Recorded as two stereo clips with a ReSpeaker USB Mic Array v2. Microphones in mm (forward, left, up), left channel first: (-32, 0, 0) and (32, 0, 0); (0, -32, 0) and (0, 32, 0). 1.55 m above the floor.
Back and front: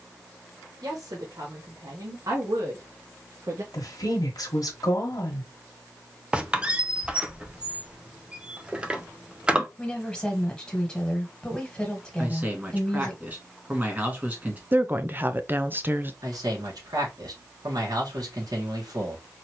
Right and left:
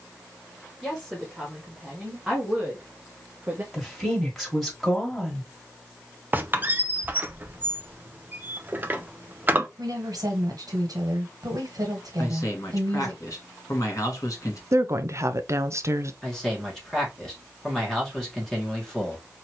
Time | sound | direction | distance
0.8 | a woman speaking | 5° right | 2 m
3.7 | a woman speaking | straight behind | 1.3 m
6.3 | a squeak | 60° left | 0.6 m
9.8 | a woman speaking | 105° left | 1.7 m
12.2 | a man speaking | 60° right | 2 m
14.7 | a woman speaking | 55° left | 0.5 m
16.2 | a man speaking | 5° right | 1.8 m